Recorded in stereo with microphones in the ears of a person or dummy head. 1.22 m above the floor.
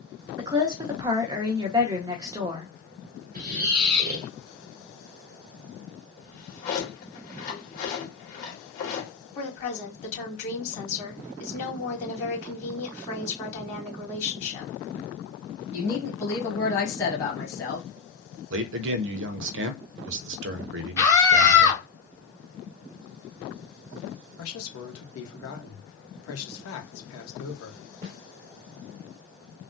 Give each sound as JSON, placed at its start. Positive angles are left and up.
{"t": 0.4, "sound": "a woman speaking", "side_deg": -20, "distance_m": 0.7}
{"t": 3.3, "sound": "a squeak", "side_deg": -25, "distance_m": 1.0}
{"t": 6.2, "sound": "a drawer", "side_deg": 45, "distance_m": 1.6}
{"t": 9.3, "sound": "a woman speaking", "side_deg": 40, "distance_m": 1.9}
{"t": 15.7, "sound": "a woman speaking", "side_deg": 15, "distance_m": 1.2}
{"t": 18.5, "sound": "a man speaking", "side_deg": -75, "distance_m": 0.6}
{"t": 21.0, "sound": "a scream", "side_deg": 15, "distance_m": 0.6}
{"t": 24.4, "sound": "a man speaking", "side_deg": 75, "distance_m": 0.9}
{"t": 28.0, "sound": "a snare drum", "side_deg": -30, "distance_m": 1.0}